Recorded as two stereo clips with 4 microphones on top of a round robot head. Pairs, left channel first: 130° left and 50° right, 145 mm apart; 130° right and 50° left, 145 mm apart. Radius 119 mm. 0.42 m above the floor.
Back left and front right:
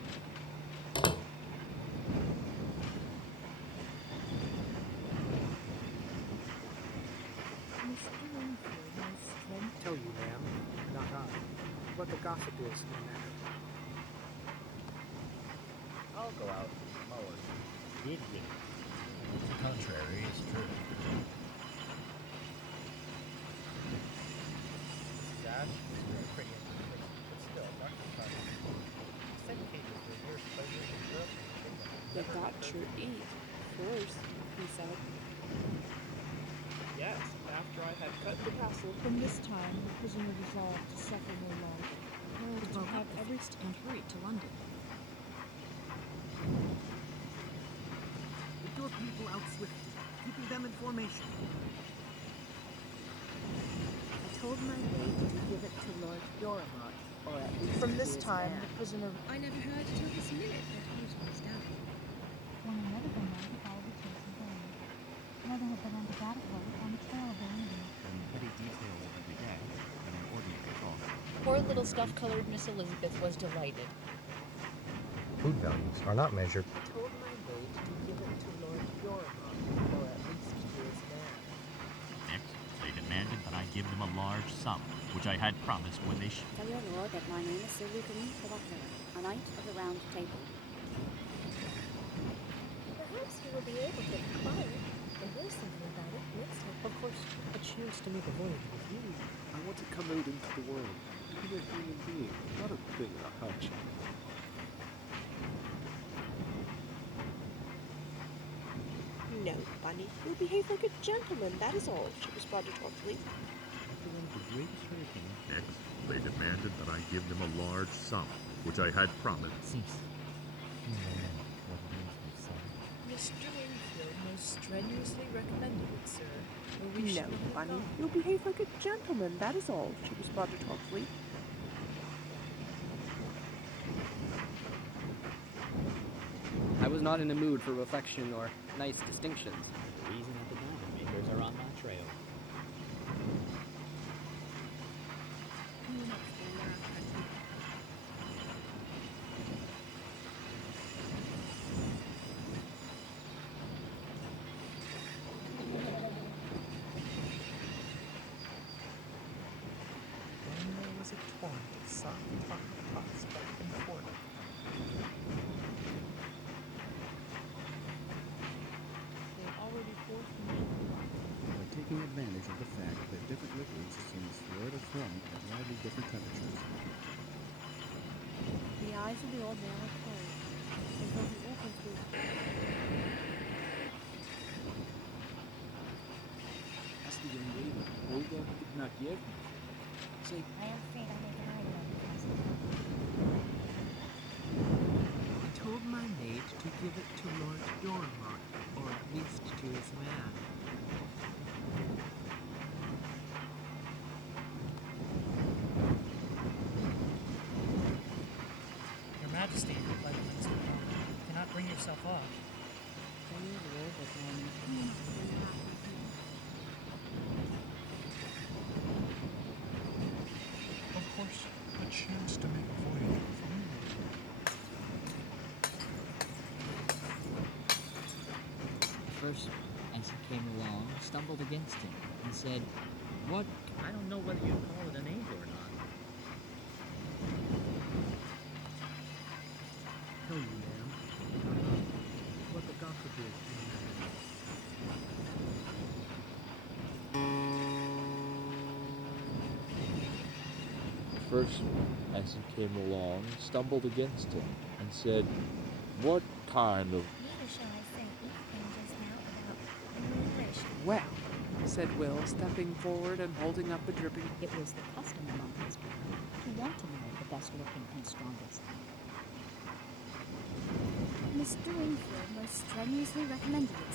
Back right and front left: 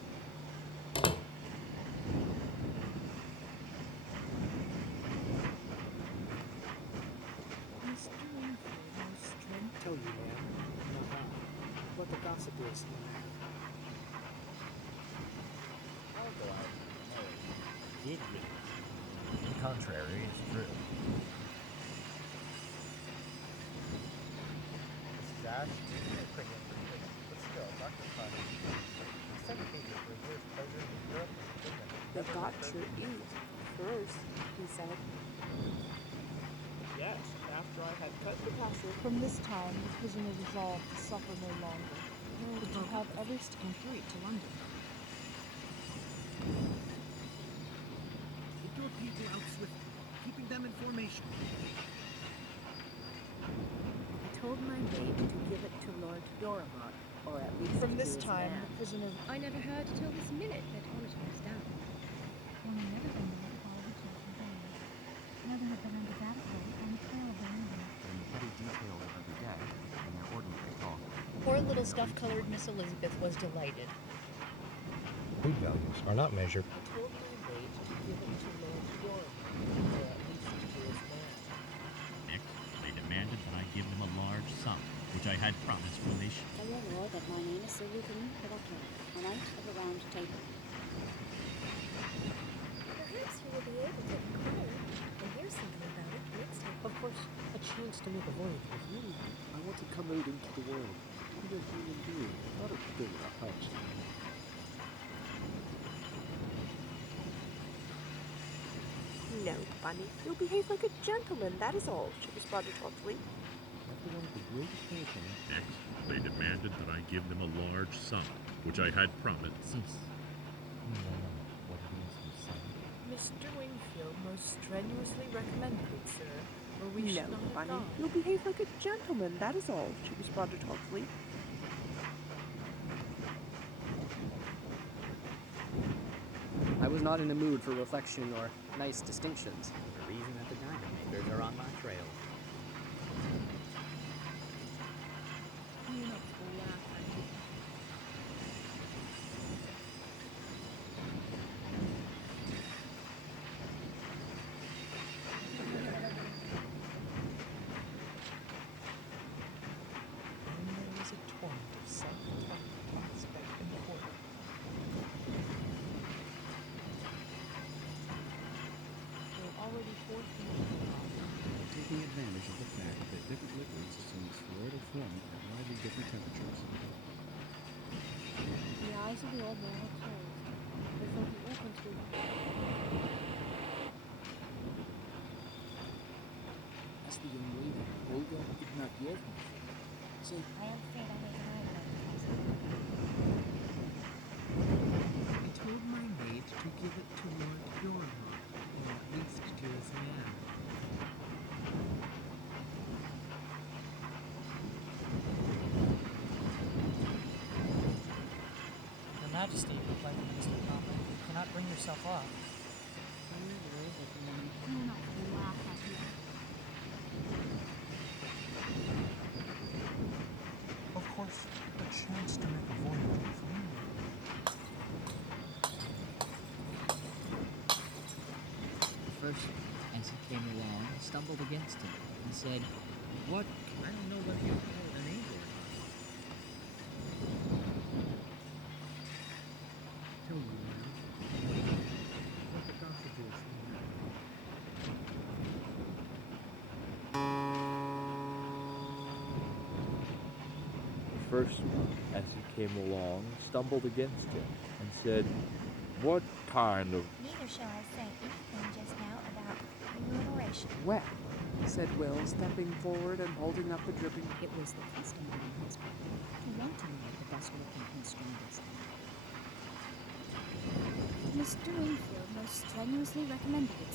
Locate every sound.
0.9 s a door slam: straight behind
7.8 s a woman speaking: 50° left
9.8 s a man speaking: 130° right
16.1 s a man speaking: 135° right
18.0 s a man speaking: 85° left
19.5 s a man speaking: 125° left
25.2 s a man speaking: 60° right
32.1 s a woman speaking: 65° right
36.9 s a woman speaking: 85° right
39.0 s a woman speaking: 120° left
42.4 s a woman speaking: straight ahead
48.6 s a man speaking: 55° left
54.2 s a woman speaking: 100° left
57.8 s a woman speaking: 165° right
59.3 s a woman speaking: 135° left
62.6 s a woman speaking: 60° left
68.0 s a man speaking: 15° right
71.5 s a woman speaking: 95° right
75.4 s a man speaking: 165° right
76.7 s a woman speaking: 165° right
82.3 s a man speaking: 145° right
86.5 s a woman speaking: 120° right
93.0 s a woman speaking: 70° left
96.8 s a man speaking: 5° right
99.5 s a man speaking: 40° left
109.3 s a woman speaking: 160° left
113.9 s a man speaking: 115° left
115.5 s a man speaking: 60° left
119.6 s a man speaking: 5° right
123.0 s a woman speaking: 130° left
127.0 s a woman speaking: straight ahead
136.8 s a man speaking: 70° left
139.9 s a man speaking: 20° right
145.8 s a woman speaking: 15° right
155.3 s laughter: 80° left
160.5 s a woman speaking: 20° left
169.4 s a woman speaking: 170° left
171.6 s a man speaking: 20° left
178.8 s a woman speaking: 20° left
182.1 s a drawer: 105° left
187.0 s a man speaking: 155° right
190.6 s a woman speaking: straight ahead
195.4 s a woman speaking: 140° right
209.2 s a man speaking: 105° left
213.3 s a woman speaking: 60° left
214.6 s a woman speaking: 130° left
220.9 s a man speaking: 60° right
224.5 s breaking glass: 110° left
229.1 s a man speaking: 85° left
233.8 s a man speaking: 150° right
240.2 s a man speaking: 45° left
247.1 s a guitar: 140° left
251.2 s a man speaking: 65° right
257.2 s a woman speaking: 135° left
260.8 s a woman speaking: 135° right
264.4 s a woman speaking: 35° left
271.3 s a woman speaking: 10° left